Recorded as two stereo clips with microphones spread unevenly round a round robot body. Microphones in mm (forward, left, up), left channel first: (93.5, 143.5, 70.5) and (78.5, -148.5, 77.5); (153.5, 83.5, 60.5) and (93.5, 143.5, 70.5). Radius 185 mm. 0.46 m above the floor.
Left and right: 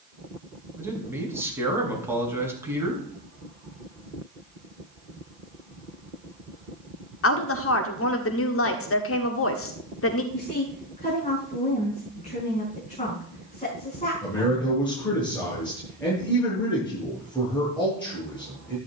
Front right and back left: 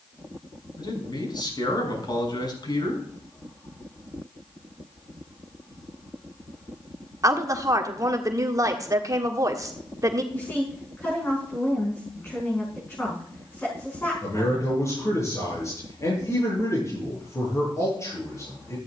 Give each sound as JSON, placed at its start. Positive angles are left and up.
{"t": 0.8, "sound": "a man speaking", "azimuth_deg": -10, "distance_m": 6.0}
{"t": 7.2, "sound": "a woman speaking", "azimuth_deg": 90, "distance_m": 1.6}
{"t": 10.3, "sound": "a woman speaking", "azimuth_deg": 20, "distance_m": 6.0}
{"t": 14.2, "sound": "a man speaking", "azimuth_deg": 5, "distance_m": 8.5}